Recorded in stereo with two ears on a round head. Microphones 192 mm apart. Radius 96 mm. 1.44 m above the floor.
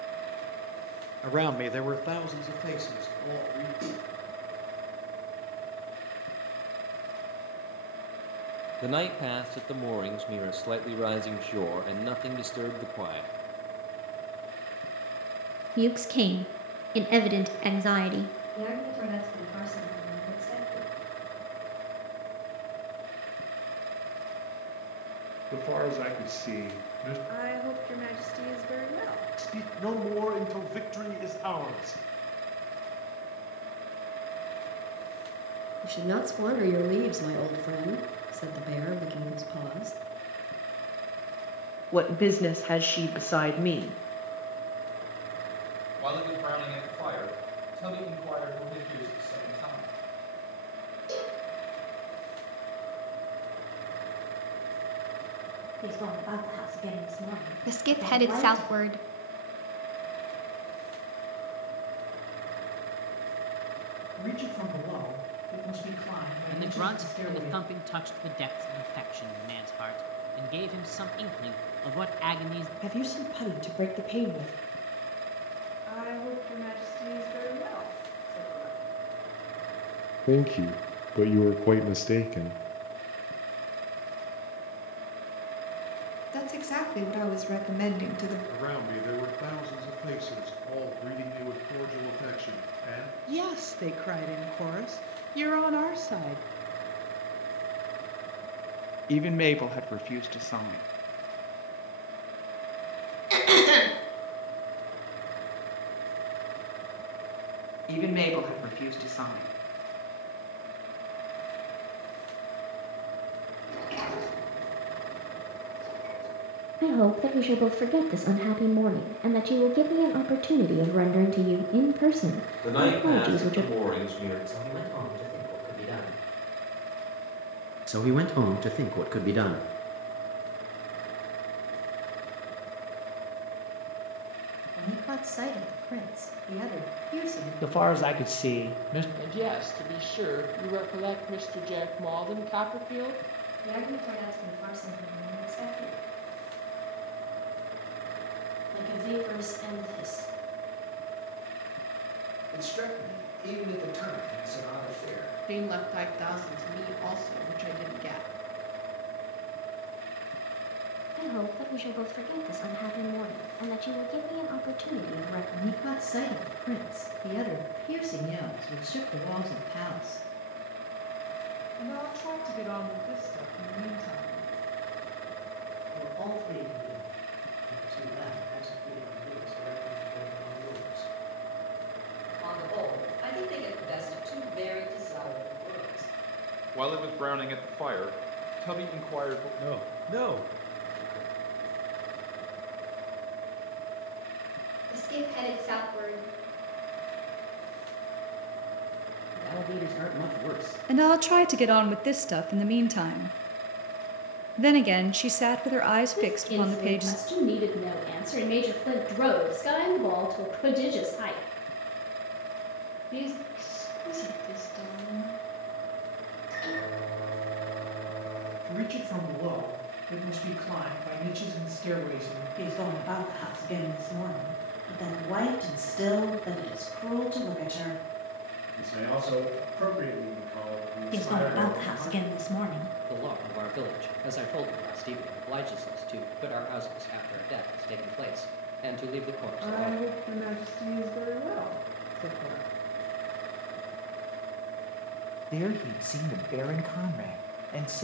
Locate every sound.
1.2 s a man speaking: 50° right (ahead or behind), 0.7 m; by 3.7 s 55° left (ahead or behind), 3 m
3.8 s a snare drum: 85° right, 3.5 m
8.8 s a man speaking: 25° right (ahead or behind), 0.7 m
15.8 s a woman speaking: 40° right (ahead or behind), 0.7 m
18.6 s a woman speaking: 25° right (ahead or behind), 4.5 m
25.5 s a man speaking: 45° right (ahead or behind), 1.5 m
27.3 s a woman speaking: 45° right (ahead or behind), 1.2 m
29.4 s a man speaking: centre (ahead or behind), 2 m
35.8 s a woman speaking: 55° right (ahead or behind), 1.3 m
41.9 s a woman speaking: 10° left (ahead or behind), 1.1 m
46.0 s a man speaking: 25° right (ahead or behind), 7 m
51.1 s a cowbell: 20° right (ahead or behind), 6.5 m
55.8 s a woman speaking: 15° right (ahead or behind), 2 m
57.7 s a woman speaking: 75° right (ahead or behind), 0.8 m
64.2 s a man speaking: 60° left (ahead or behind), 3 m
66.5 s a man speaking: 75° right (ahead or behind), 0.6 m
72.8 s a woman speaking: 30° left (ahead or behind), 1.7 m
75.9 s a woman speaking: centre (ahead or behind), 3.5 m
80.3 s a man speaking: 35° left (ahead or behind), 0.5 m
86.3 s a woman speaking: 45° left (ahead or behind), 1.9 m
88.5 s a man speaking: 60° left (ahead or behind), 1.4 m
93.3 s a woman speaking: 45° right (ahead or behind), 0.8 m
99.1 s a woman speaking: 35° left (ahead or behind), 0.7 m
103.3 s throat clearing: 70° right (ahead or behind), 1.7 m
107.9 s a woman speaking: 85° left, 2.5 m
113.7 s a sliding door: 30° right (ahead or behind), 7 m
116.8 s a woman speaking: 45° right (ahead or behind), 0.8 m
122.6 s a man speaking: 20° left (ahead or behind), 4.5 m
124.5 s a man speaking: 30° right (ahead or behind), 6.5 m
127.9 s a man speaking: 55° right (ahead or behind), 0.8 m
134.8 s a woman speaking: 10° right (ahead or behind), 2 m
137.6 s a man speaking: 25° left (ahead or behind), 1.2 m
139.2 s a woman speaking: 25° right (ahead or behind), 1.4 m
143.6 s a woman speaking: 25° right (ahead or behind), 6 m
148.7 s a woman speaking: 65° right (ahead or behind), 4 m
152.5 s a man speaking: 70° right (ahead or behind), 5 m
155.5 s a woman speaking: 40° right (ahead or behind), 2 m
161.2 s a woman speaking: 75° left (ahead or behind), 1.9 m
165.5 s a woman speaking: 45° left (ahead or behind), 1.7 m
171.8 s a woman speaking: 5° left (ahead or behind), 1.9 m
175.9 s a man speaking: 45° right (ahead or behind), 6 m
182.4 s a man speaking: 30° right (ahead or behind), 7 m
186.8 s a man speaking: 5° right (ahead or behind), 1.2 m
189.6 s a man speaking: 45° right (ahead or behind), 0.9 m
194.9 s a woman speaking: 50° right (ahead or behind), 6 m
199.3 s a man speaking: 40° left (ahead or behind), 1.6 m
200.9 s a woman speaking: 35° right (ahead or behind), 0.7 m
206.2 s a woman speaking: 35° left (ahead or behind), 1.7 m
213.1 s a woman speaking: 35° left (ahead or behind), 3.5 m
216.5 s a microwave: 40° right (ahead or behind), 6 m
218.6 s a man speaking: 85° right, 3 m
222.6 s a woman speaking: 10° left (ahead or behind), 2.5 m
228.8 s a man speaking: 70° right (ahead or behind), 3.5 m
231.1 s a woman speaking: 35° left (ahead or behind), 2 m
233.1 s a man speaking: 30° right (ahead or behind), 1.6 m
239.6 s a woman speaking: 35° right (ahead or behind), 1.3 m
245.5 s a man speaking: 5° left (ahead or behind), 1.1 m